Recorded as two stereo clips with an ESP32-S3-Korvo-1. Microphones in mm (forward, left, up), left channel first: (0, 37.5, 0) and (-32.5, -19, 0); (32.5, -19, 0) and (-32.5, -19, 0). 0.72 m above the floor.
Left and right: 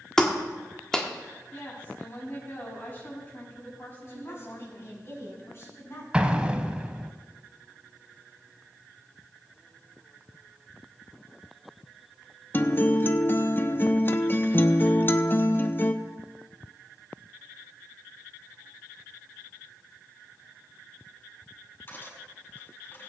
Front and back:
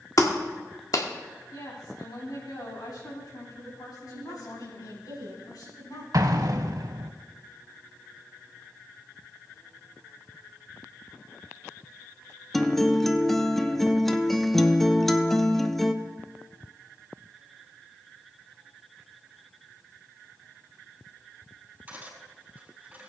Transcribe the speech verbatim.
Yes, and when they go, I shall return for the parsonage She in the must morning. be an idiot, or she could not leave.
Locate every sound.
0.2 s a clap: 20° right, 1.4 m
1.5 s a woman speaking: 5° left, 6 m
4.1 s a woman speaking: 15° left, 5 m
6.1 s an explosion: 170° left, 1.0 m
12.5 s a guitar: 85° left, 0.7 m
21.9 s cutlery clinking: 115° left, 4.5 m